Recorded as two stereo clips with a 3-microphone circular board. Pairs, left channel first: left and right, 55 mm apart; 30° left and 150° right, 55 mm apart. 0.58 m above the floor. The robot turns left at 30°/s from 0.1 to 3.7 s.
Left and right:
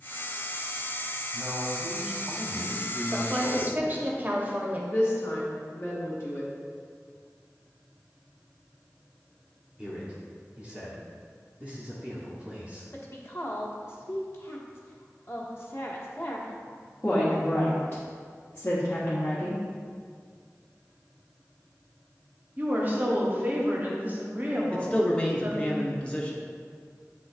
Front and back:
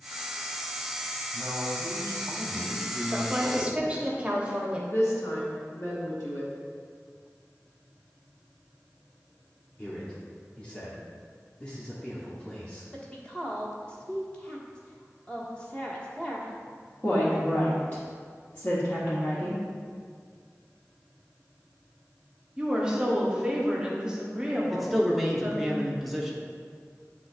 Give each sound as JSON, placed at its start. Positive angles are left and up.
{"t": 1.3, "sound": "a man speaking", "azimuth_deg": -155, "distance_m": 1.4}
{"t": 3.1, "sound": "a woman speaking", "azimuth_deg": -85, "distance_m": 0.8}
{"t": 4.9, "sound": "a woman speaking", "azimuth_deg": 50, "distance_m": 2.0}
{"t": 9.8, "sound": "a man speaking", "azimuth_deg": -30, "distance_m": 1.4}
{"t": 12.9, "sound": "a woman speaking", "azimuth_deg": 95, "distance_m": 1.1}
{"t": 17.0, "sound": "a woman speaking", "azimuth_deg": 55, "distance_m": 1.3}
{"t": 22.6, "sound": "a woman speaking", "azimuth_deg": -90, "distance_m": 1.0}
{"t": 24.7, "sound": "a man speaking", "azimuth_deg": 125, "distance_m": 0.7}